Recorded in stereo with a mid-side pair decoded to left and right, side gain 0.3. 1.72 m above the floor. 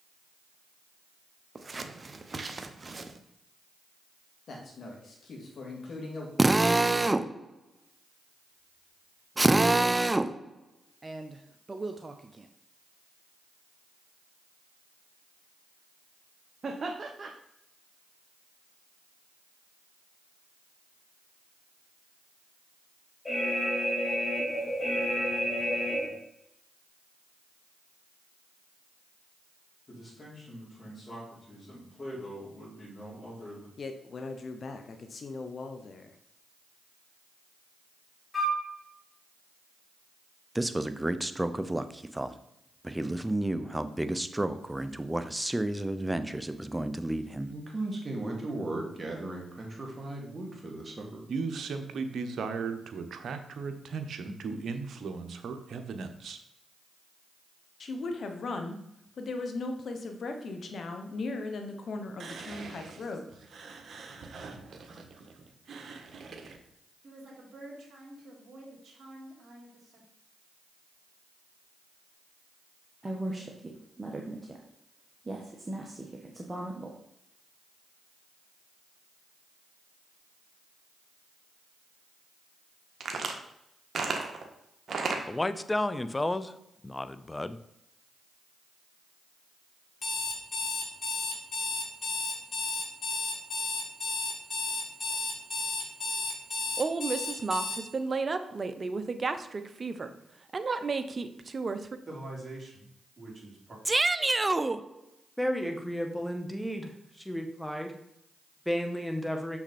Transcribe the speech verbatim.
That's no excuse for including a... And, but we'll talk again. The distinction between Socrates and Plato would be no other than... Yet, when I drew back, I could see no wall there. This was a great stroke of luck, he thought, but he little knew how big a stroke or into what a series of adventures it was going to lead him. And Coonskin went to work gathering petrified wood for the suburb. You simply desired to attract her attention to influence her evidence. She would have run, but there was no place of refuge now nearer than the corner of the Turnpike Road. It was like a bird trying to avoid the charmed eye of the sun. I worship you, muttered Mitya. Yes, it's nasty here. It's abominable. A white stallion, fellas, nodded Bud. Old Missus Moth has been laid up lately with a gastric fever, and that may keep two or three... Civilization, which is part... Damn you! Very agreeable indeed, she replied, vainly endeavoring...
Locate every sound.
1.6 s scissors: 35° right, 1.0 m
4.5 s a man speaking: 70° left, 2.5 m
6.4 s a drill: 15° right, 0.5 m
11.0 s a man speaking: 30° right, 0.7 m
16.6 s laughter: 45° right, 1.1 m
23.2 s an alarm: 35° left, 4 m
29.9 s a man speaking: 35° left, 4.5 m
33.8 s a man speaking: 60° left, 0.8 m
38.3 s a flute: 40° left, 2.5 m
40.5 s a man speaking: 10° right, 0.7 m
47.5 s a man speaking: 30° right, 2.5 m
51.3 s a man speaking: 70° right, 1.1 m
57.8 s a woman speaking: 65° left, 1.1 m
62.2 s whispering: 65° right, 1.5 m
67.0 s a woman speaking: 60° right, 2.5 m
73.0 s a woman speaking: 25° right, 1.3 m
83.0 s a crack: 55° right, 1.4 m
85.3 s a man speaking: 25° left, 0.6 m
90.0 s an alarm clock: 45° left, 3 m
96.8 s a woman speaking: 40° right, 0.9 m
102.1 s a man speaking: 30° right, 3.5 m
103.8 s a shout: 20° right, 0.6 m
105.4 s a woman speaking: 5° left, 1.5 m